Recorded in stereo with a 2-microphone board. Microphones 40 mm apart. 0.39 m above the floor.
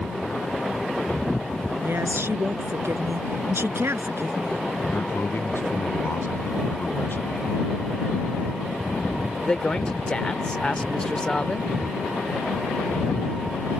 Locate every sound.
1.8 s a woman speaking: 75° right (ahead or behind)
4.9 s a man speaking: 60° left (ahead or behind)
9.4 s a woman speaking: 20° left (ahead or behind)